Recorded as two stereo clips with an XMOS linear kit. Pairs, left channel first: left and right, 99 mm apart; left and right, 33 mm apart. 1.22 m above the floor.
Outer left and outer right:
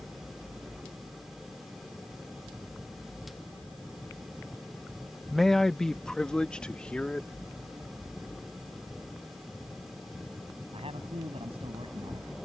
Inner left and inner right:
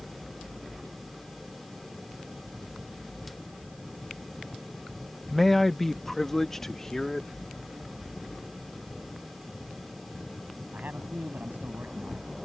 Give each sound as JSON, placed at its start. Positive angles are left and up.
{"t": 5.3, "sound": "a man speaking", "side_deg": 0}
{"t": 10.7, "sound": "a man speaking", "side_deg": -70}